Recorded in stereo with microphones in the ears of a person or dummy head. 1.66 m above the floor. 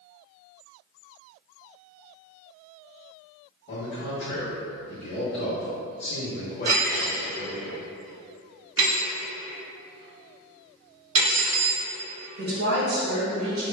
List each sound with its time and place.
3.7 s a man speaking: 55° left (ahead or behind), 1.0 m
6.7 s cutlery clinking: 30° right (ahead or behind), 1.4 m
12.4 s a woman speaking: 60° right (ahead or behind), 0.7 m